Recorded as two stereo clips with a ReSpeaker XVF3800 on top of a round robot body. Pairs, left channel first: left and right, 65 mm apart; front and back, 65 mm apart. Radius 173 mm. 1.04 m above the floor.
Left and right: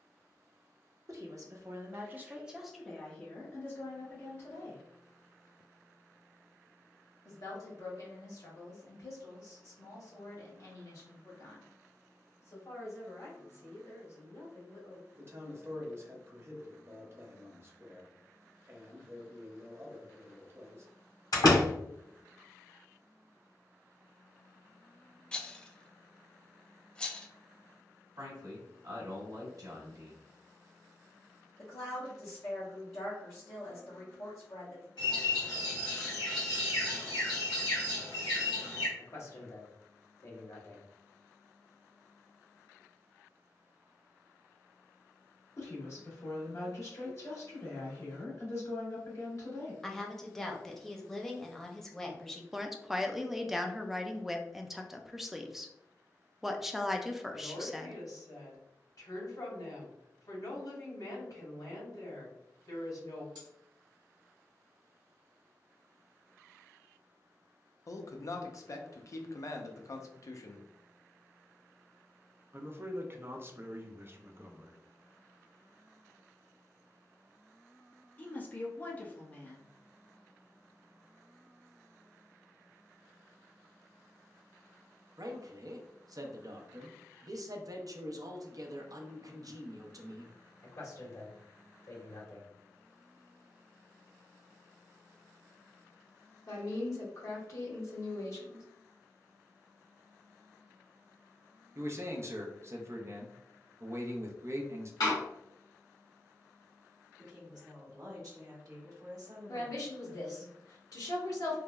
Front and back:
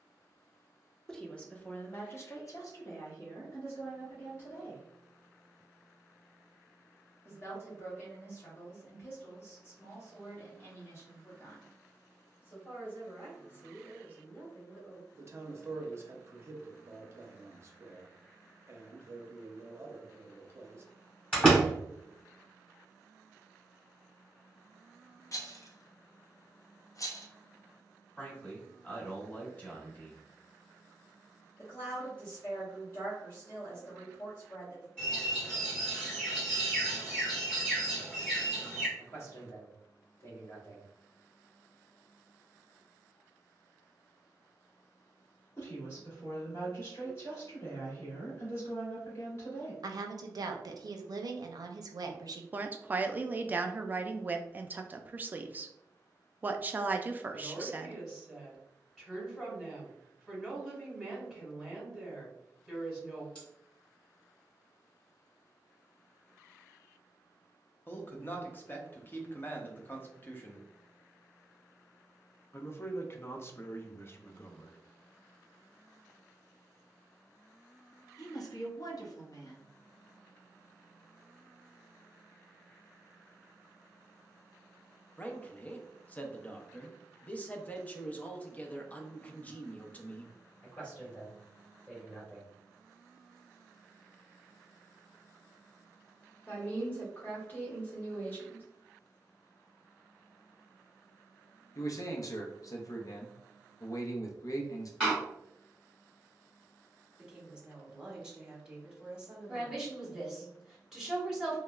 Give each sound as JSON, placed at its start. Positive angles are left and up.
{"t": 1.1, "sound": "a woman speaking", "azimuth_deg": -80, "distance_m": 1.0}
{"t": 7.2, "sound": "a woman speaking", "azimuth_deg": 50, "distance_m": 1.3}
{"t": 12.4, "sound": "a woman speaking", "azimuth_deg": 55, "distance_m": 1.8}
{"t": 15.1, "sound": "a man speaking", "azimuth_deg": -135, "distance_m": 0.8}
{"t": 21.3, "sound": "a door slam", "azimuth_deg": 75, "distance_m": 1.7}
{"t": 25.3, "sound": "a rattle", "azimuth_deg": 15, "distance_m": 0.6}
{"t": 28.2, "sound": "a man speaking", "azimuth_deg": -65, "distance_m": 1.4}
{"t": 31.6, "sound": "a woman speaking", "azimuth_deg": 45, "distance_m": 1.2}
{"t": 35.0, "sound": "a bird", "azimuth_deg": 80, "distance_m": 1.5}
{"t": 39.0, "sound": "a man speaking", "azimuth_deg": 45, "distance_m": 1.0}
{"t": 45.6, "sound": "a woman speaking", "azimuth_deg": 50, "distance_m": 1.7}
{"t": 49.8, "sound": "a woman speaking", "azimuth_deg": 175, "distance_m": 0.6}
{"t": 52.5, "sound": "a woman speaking", "azimuth_deg": -165, "distance_m": 0.5}
{"t": 57.3, "sound": "a woman speaking", "azimuth_deg": 80, "distance_m": 1.5}
{"t": 63.4, "sound": "cutlery clinking", "azimuth_deg": -75, "distance_m": 1.2}
{"t": 67.9, "sound": "a man speaking", "azimuth_deg": 55, "distance_m": 0.6}
{"t": 72.5, "sound": "a man speaking", "azimuth_deg": -45, "distance_m": 0.6}
{"t": 78.2, "sound": "a woman speaking", "azimuth_deg": 25, "distance_m": 0.7}
{"t": 85.2, "sound": "a man speaking", "azimuth_deg": -70, "distance_m": 0.6}
{"t": 90.6, "sound": "a man speaking", "azimuth_deg": 70, "distance_m": 1.5}
{"t": 96.5, "sound": "a woman speaking", "azimuth_deg": 60, "distance_m": 1.3}
{"t": 101.8, "sound": "a man speaking", "azimuth_deg": -40, "distance_m": 0.6}
{"t": 105.0, "sound": "a door slam", "azimuth_deg": 75, "distance_m": 0.9}
{"t": 107.2, "sound": "a woman speaking", "azimuth_deg": -105, "distance_m": 1.1}
{"t": 109.5, "sound": "a woman speaking", "azimuth_deg": 90, "distance_m": 1.5}